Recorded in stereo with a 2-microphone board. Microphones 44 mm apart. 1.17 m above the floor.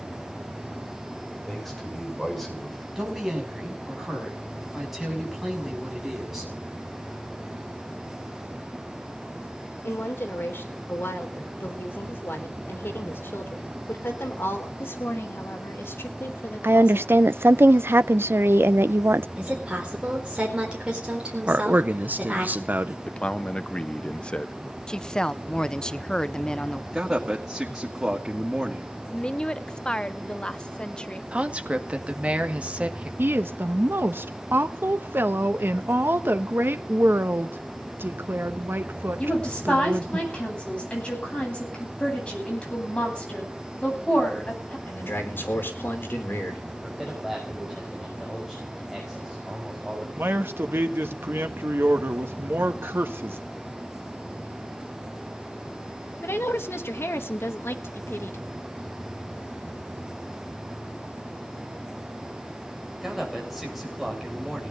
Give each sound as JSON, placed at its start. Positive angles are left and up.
{"t": 1.5, "sound": "a man speaking", "side_deg": 5, "distance_m": 6.0}
{"t": 3.0, "sound": "a man speaking", "side_deg": -5, "distance_m": 7.0}
{"t": 9.8, "sound": "a woman speaking", "side_deg": 65, "distance_m": 3.5}
{"t": 14.8, "sound": "a woman speaking", "side_deg": 75, "distance_m": 3.0}
{"t": 16.6, "sound": "a woman speaking", "side_deg": -75, "distance_m": 0.6}
{"t": 19.4, "sound": "a woman speaking", "side_deg": -25, "distance_m": 4.0}
{"t": 21.5, "sound": "a man speaking", "side_deg": -45, "distance_m": 0.7}
{"t": 23.1, "sound": "a man speaking", "side_deg": 25, "distance_m": 0.9}
{"t": 24.9, "sound": "a woman speaking", "side_deg": 20, "distance_m": 0.9}
{"t": 26.9, "sound": "a man speaking", "side_deg": -20, "distance_m": 1.9}
{"t": 29.1, "sound": "a woman speaking", "side_deg": 25, "distance_m": 1.0}
{"t": 31.3, "sound": "a woman speaking", "side_deg": -30, "distance_m": 2.0}
{"t": 33.2, "sound": "a woman speaking", "side_deg": -65, "distance_m": 0.9}
{"t": 39.2, "sound": "a woman speaking", "side_deg": 25, "distance_m": 10.0}
{"t": 44.9, "sound": "a man speaking", "side_deg": 60, "distance_m": 4.5}
{"t": 46.8, "sound": "a man speaking", "side_deg": 0, "distance_m": 6.0}
{"t": 50.2, "sound": "a man speaking", "side_deg": -70, "distance_m": 1.4}
{"t": 56.2, "sound": "a woman speaking", "side_deg": 90, "distance_m": 1.1}
{"t": 63.0, "sound": "a man speaking", "side_deg": -5, "distance_m": 7.0}